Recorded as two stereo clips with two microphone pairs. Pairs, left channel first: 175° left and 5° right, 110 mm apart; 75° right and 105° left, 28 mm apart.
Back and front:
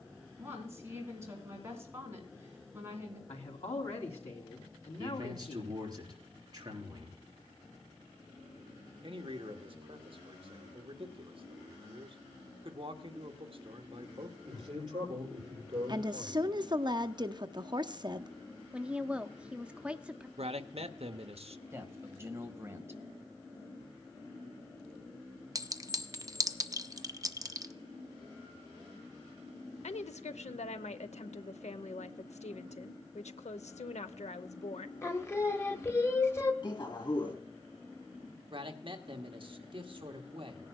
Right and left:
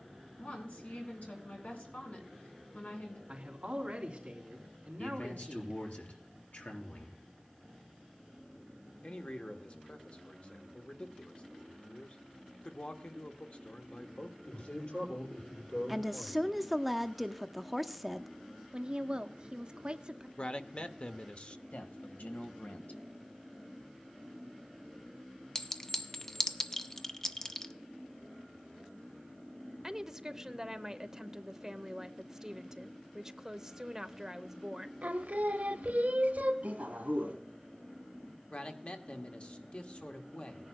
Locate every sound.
0.4 s a woman speaking: 75° right, 3.5 m
3.3 s a man speaking: 155° left, 3 m
5.0 s a man speaking: 60° right, 3.5 m
9.0 s a man speaking: 40° right, 1.0 m
14.4 s a man speaking: 55° right, 6.5 m
15.9 s a woman speaking: 20° left, 0.6 m
18.7 s a woman speaking: 65° left, 0.5 m
20.4 s a man speaking: 30° right, 0.7 m
21.7 s a man speaking: 75° right, 1.6 m
25.6 s a clink: 25° right, 0.5 m
29.8 s a woman speaking: 175° left, 0.7 m
35.0 s singing: 105° left, 0.8 m
36.6 s a man speaking: 125° left, 2 m
38.5 s a man speaking: 40° right, 1.1 m